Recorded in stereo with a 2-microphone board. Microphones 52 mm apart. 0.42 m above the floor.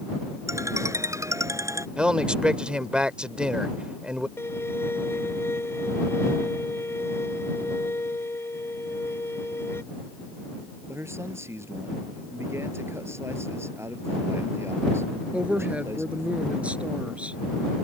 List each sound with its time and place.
0.5 s a ringtone: 85° right
2.0 s a man speaking: 20° right (ahead or behind)
4.4 s a violin: 55° left (ahead or behind)
10.9 s a man speaking: 60° right (ahead or behind)
15.3 s a woman speaking: 25° right (ahead or behind)